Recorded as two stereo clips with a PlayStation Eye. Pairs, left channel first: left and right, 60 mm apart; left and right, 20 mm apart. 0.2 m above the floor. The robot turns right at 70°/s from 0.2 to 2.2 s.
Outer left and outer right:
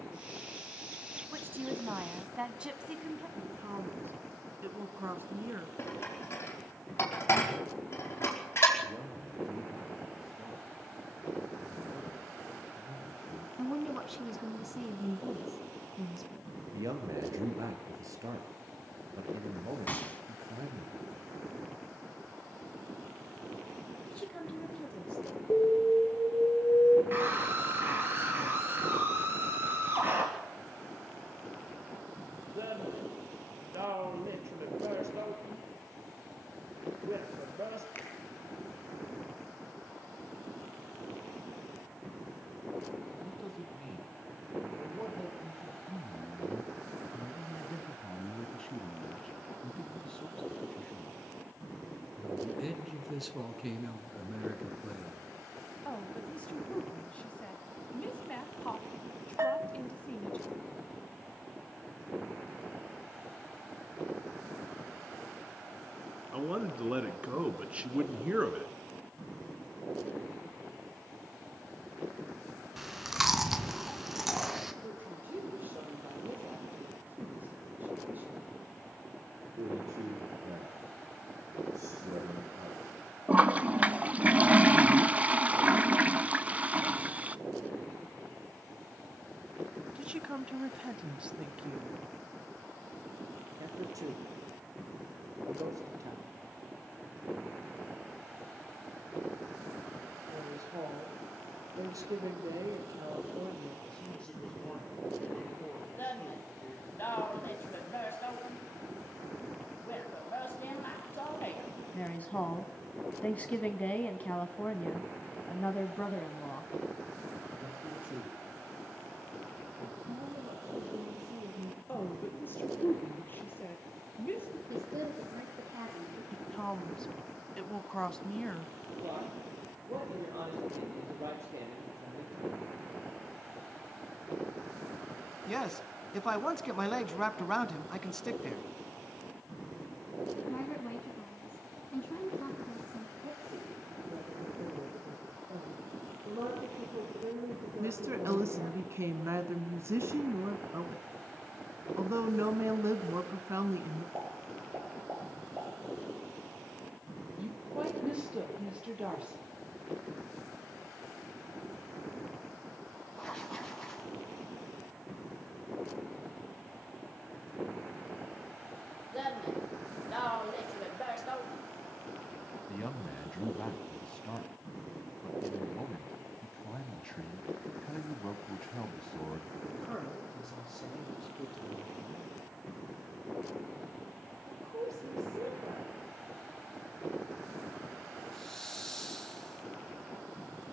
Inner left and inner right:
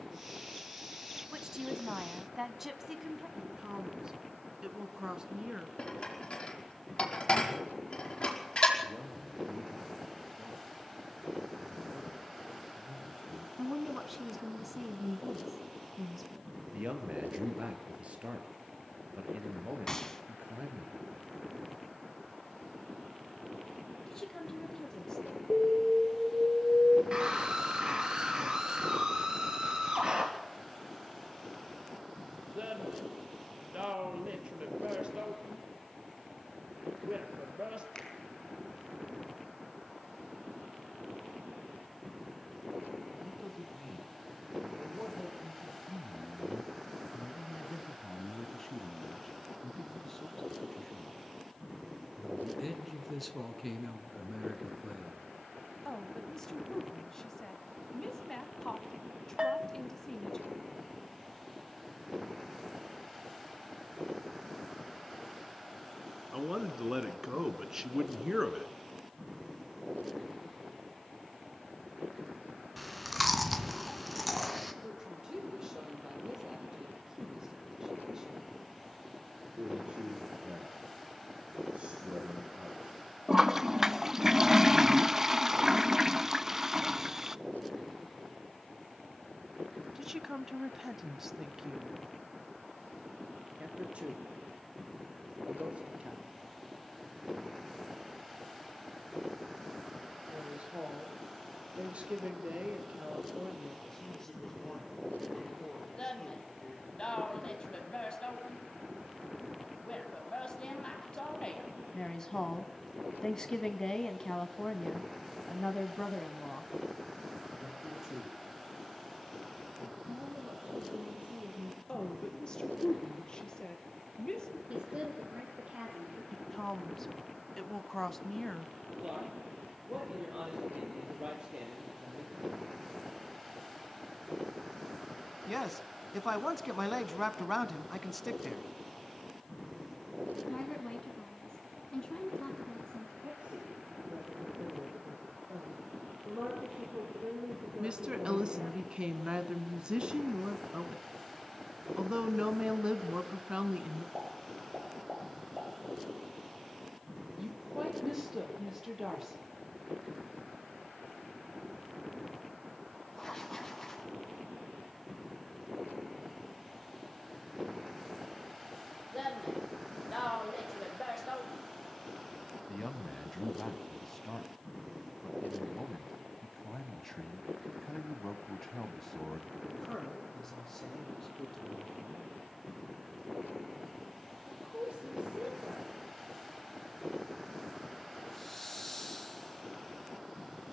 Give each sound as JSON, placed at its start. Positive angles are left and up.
{"t": 1.3, "sound": "a woman speaking", "azimuth_deg": -90, "distance_m": 1.8}
{"t": 3.4, "sound": "a woman speaking", "side_deg": -35, "distance_m": 2.0}
{"t": 5.8, "sound": "dishes clattering", "side_deg": 45, "distance_m": 5.0}
{"t": 8.8, "sound": "a man speaking", "side_deg": -5, "distance_m": 6.5}
{"t": 13.6, "sound": "a woman speaking", "side_deg": -5, "distance_m": 2.5}
{"t": 16.7, "sound": "a man speaking", "side_deg": -65, "distance_m": 4.0}
{"t": 19.9, "sound": "a gunshot", "side_deg": 25, "distance_m": 2.0}
{"t": 24.1, "sound": "a woman speaking", "side_deg": 20, "distance_m": 6.0}
{"t": 25.5, "sound": "an alarm", "side_deg": 40, "distance_m": 2.0}
{"t": 27.1, "sound": "a scream", "side_deg": -40, "distance_m": 4.0}
{"t": 32.5, "sound": "a woman speaking", "side_deg": -50, "distance_m": 4.5}
{"t": 38.0, "sound": "a finger snap", "side_deg": 35, "distance_m": 7.0}
{"t": 43.2, "sound": "a man speaking", "side_deg": 5, "distance_m": 6.0}
{"t": 45.9, "sound": "a man speaking", "side_deg": 15, "distance_m": 1.5}
{"t": 52.2, "sound": "a man speaking", "side_deg": 0, "distance_m": 3.0}
{"t": 55.9, "sound": "a woman speaking", "side_deg": 20, "distance_m": 1.3}
{"t": 59.4, "sound": "a bell", "side_deg": -50, "distance_m": 0.6}
{"t": 66.3, "sound": "a man speaking", "side_deg": -20, "distance_m": 2.5}
{"t": 72.8, "sound": "chewing", "side_deg": -5, "distance_m": 2.5}
{"t": 74.8, "sound": "a woman speaking", "side_deg": -30, "distance_m": 6.5}
{"t": 79.6, "sound": "a man speaking", "side_deg": -75, "distance_m": 7.0}
{"t": 83.3, "sound": "a toilet flushing", "side_deg": -25, "distance_m": 0.6}
{"t": 90.0, "sound": "a woman speaking", "side_deg": -20, "distance_m": 1.1}
{"t": 93.6, "sound": "a man speaking", "side_deg": -70, "distance_m": 4.0}
{"t": 100.3, "sound": "a woman speaking", "side_deg": -70, "distance_m": 5.0}
{"t": 103.8, "sound": "a man speaking", "side_deg": 15, "distance_m": 9.5}
{"t": 106.0, "sound": "a woman speaking", "side_deg": 35, "distance_m": 6.5}
{"t": 111.9, "sound": "a woman speaking", "side_deg": 25, "distance_m": 1.4}
{"t": 117.6, "sound": "a man speaking", "side_deg": -25, "distance_m": 6.5}
{"t": 120.1, "sound": "a woman speaking", "side_deg": -80, "distance_m": 9.0}
{"t": 121.9, "sound": "a woman speaking", "side_deg": 35, "distance_m": 4.5}
{"t": 124.7, "sound": "a woman speaking", "side_deg": -65, "distance_m": 8.0}
{"t": 126.3, "sound": "a woman speaking", "side_deg": 10, "distance_m": 1.2}
{"t": 129.0, "sound": "a man speaking", "side_deg": -55, "distance_m": 6.0}
{"t": 135.5, "sound": "a man speaking", "side_deg": 5, "distance_m": 1.5}
{"t": 140.5, "sound": "a woman speaking", "side_deg": 30, "distance_m": 2.5}
{"t": 143.2, "sound": "a woman speaking", "side_deg": -75, "distance_m": 7.0}
{"t": 147.8, "sound": "a woman speaking", "side_deg": -45, "distance_m": 1.9}
{"t": 154.2, "sound": "a pop", "side_deg": -35, "distance_m": 9.5}
{"t": 157.4, "sound": "a woman speaking", "side_deg": -20, "distance_m": 6.5}
{"t": 163.1, "sound": "writing", "side_deg": 10, "distance_m": 6.5}
{"t": 169.1, "sound": "a woman speaking", "side_deg": -5, "distance_m": 9.5}
{"t": 172.7, "sound": "a man speaking", "side_deg": 15, "distance_m": 1.5}
{"t": 179.7, "sound": "a man speaking", "side_deg": 5, "distance_m": 8.5}
{"t": 184.5, "sound": "a woman speaking", "side_deg": -65, "distance_m": 9.0}
{"t": 188.3, "sound": "a hiss", "side_deg": 10, "distance_m": 5.0}